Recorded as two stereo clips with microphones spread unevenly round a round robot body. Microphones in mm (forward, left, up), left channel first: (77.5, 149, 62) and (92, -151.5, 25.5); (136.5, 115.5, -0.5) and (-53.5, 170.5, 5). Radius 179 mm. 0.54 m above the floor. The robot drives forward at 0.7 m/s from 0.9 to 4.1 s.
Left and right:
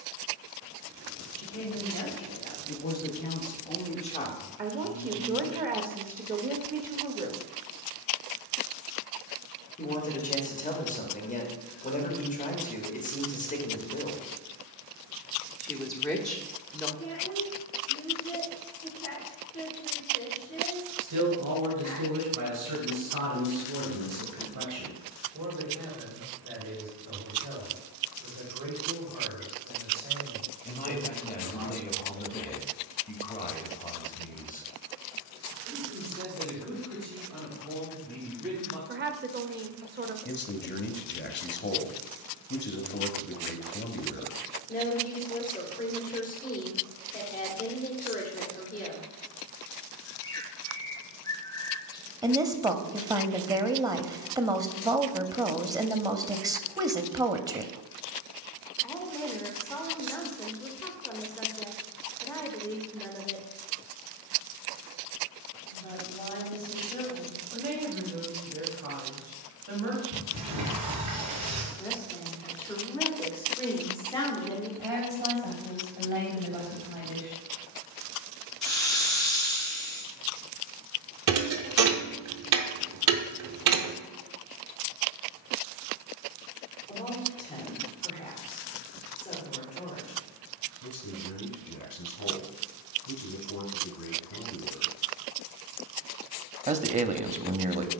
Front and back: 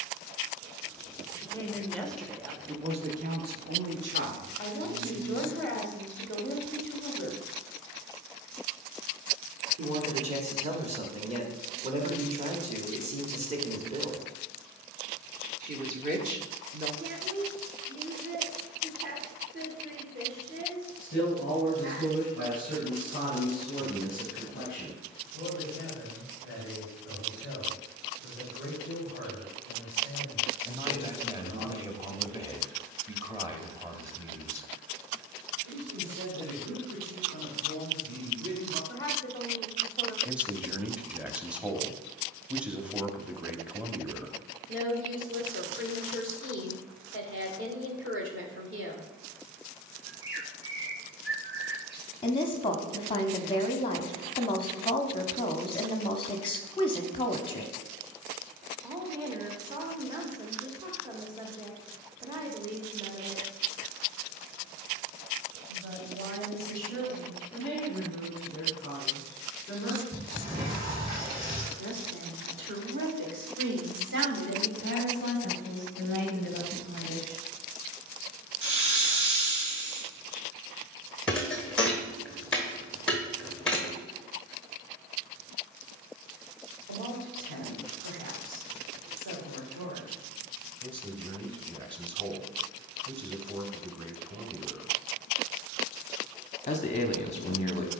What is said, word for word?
Wait, there's no chaos. It was the Count's only child. I want you, during her absence, to go with me to her room. He wanted a chance to tell her something, yet whenever he tried to, it seemed to stick in his bill. She was rich? No. Can't we use it to test the resistance? Still, all were distinguished by a certain sodden swarthiness of complexion. Lord the Captain, that is, the hotel, was a great deal harder than the same. The night that man lay upon the bed, he cried upon his knees. He said that a good critique on a poem be written on. Perhaps it's only sort of. It's the journey to Jackson's Hole, which is a fork of the Great Columbia River. No useless or premature scheme that had any encouragement from him. In this book, we find the very life, the most vulgar prose, and the most exquisite poetry. All manner of solemn nonsense was talked on the subject, but I believed none of it. But why, Missus Shirley? The maid had removed their cottage. The merchant. Just then, a terrific scream sounded in the various lycanthropes and lay in the middle of the pie dish. About ten, perhaps, said Lord George. It's the journey to Jackson's Hole, which is a fork of the Great Columbia River. As the aliens were nearly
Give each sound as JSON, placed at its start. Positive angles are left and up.
{"t": 1.3, "sound": "a woman speaking", "azimuth_deg": 55, "distance_m": 2.0}
{"t": 2.7, "sound": "a man speaking", "azimuth_deg": 115, "distance_m": 0.8}
{"t": 4.6, "sound": "a woman speaking", "azimuth_deg": -90, "distance_m": 0.8}
{"t": 9.8, "sound": "a man speaking", "azimuth_deg": 145, "distance_m": 1.5}
{"t": 15.6, "sound": "a woman speaking", "azimuth_deg": -175, "distance_m": 0.9}
{"t": 17.0, "sound": "a woman speaking", "azimuth_deg": 155, "distance_m": 2.5}
{"t": 21.0, "sound": "a man speaking", "azimuth_deg": -80, "distance_m": 3.5}
{"t": 25.3, "sound": "a man speaking", "azimuth_deg": -125, "distance_m": 3.0}
{"t": 30.6, "sound": "a man speaking", "azimuth_deg": 115, "distance_m": 1.3}
{"t": 35.6, "sound": "a man speaking", "azimuth_deg": -145, "distance_m": 2.0}
{"t": 38.9, "sound": "a woman speaking", "azimuth_deg": -85, "distance_m": 0.8}
{"t": 40.2, "sound": "a man speaking", "azimuth_deg": 85, "distance_m": 0.9}
{"t": 44.7, "sound": "a woman speaking", "azimuth_deg": 160, "distance_m": 1.7}
{"t": 50.1, "sound": "a bird", "azimuth_deg": 175, "distance_m": 0.7}
{"t": 52.2, "sound": "a woman speaking", "azimuth_deg": -40, "distance_m": 0.7}
{"t": 58.8, "sound": "a woman speaking", "azimuth_deg": 175, "distance_m": 1.0}
{"t": 65.7, "sound": "a woman speaking", "azimuth_deg": 170, "distance_m": 2.5}
{"t": 67.5, "sound": "a woman speaking", "azimuth_deg": -85, "distance_m": 1.6}
{"t": 70.1, "sound": "a sliding door", "azimuth_deg": -125, "distance_m": 3.5}
{"t": 71.8, "sound": "a woman speaking", "azimuth_deg": 180, "distance_m": 1.7}
{"t": 74.8, "sound": "a woman speaking", "azimuth_deg": -140, "distance_m": 3.5}
{"t": 78.6, "sound": "a hiss", "azimuth_deg": -175, "distance_m": 1.2}
{"t": 81.3, "sound": "a thud", "azimuth_deg": -100, "distance_m": 0.7}
{"t": 86.9, "sound": "a woman speaking", "azimuth_deg": 165, "distance_m": 2.5}
{"t": 90.8, "sound": "a man speaking", "azimuth_deg": 100, "distance_m": 1.9}
{"t": 96.7, "sound": "a man speaking", "azimuth_deg": -45, "distance_m": 0.7}